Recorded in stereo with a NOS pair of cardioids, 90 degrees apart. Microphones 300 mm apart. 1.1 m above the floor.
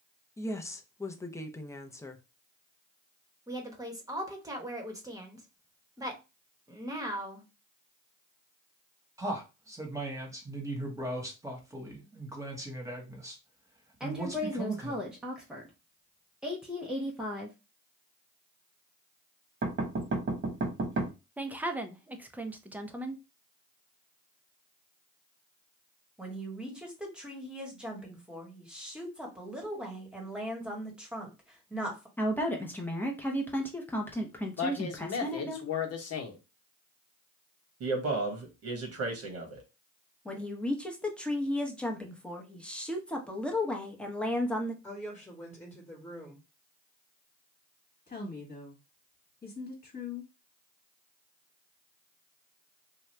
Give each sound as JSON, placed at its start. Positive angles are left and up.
{"t": 0.4, "sound": "a woman speaking", "azimuth_deg": 10, "distance_m": 0.7}
{"t": 3.5, "sound": "a woman speaking", "azimuth_deg": -10, "distance_m": 1.1}
{"t": 9.2, "sound": "a man speaking", "azimuth_deg": -10, "distance_m": 1.4}
{"t": 14.0, "sound": "a woman speaking", "azimuth_deg": -5, "distance_m": 0.7}
{"t": 19.6, "sound": "knocking", "azimuth_deg": -40, "distance_m": 1.1}
{"t": 21.4, "sound": "a woman speaking", "azimuth_deg": -5, "distance_m": 0.6}
{"t": 26.2, "sound": "a woman speaking", "azimuth_deg": -5, "distance_m": 1.4}
{"t": 32.2, "sound": "a woman speaking", "azimuth_deg": 5, "distance_m": 0.7}
{"t": 34.6, "sound": "a man speaking", "azimuth_deg": 55, "distance_m": 1.1}
{"t": 37.8, "sound": "a man speaking", "azimuth_deg": -55, "distance_m": 1.2}
{"t": 40.2, "sound": "a woman speaking", "azimuth_deg": 5, "distance_m": 0.9}
{"t": 44.8, "sound": "a woman speaking", "azimuth_deg": 5, "distance_m": 1.4}
{"t": 48.1, "sound": "a woman speaking", "azimuth_deg": 30, "distance_m": 1.4}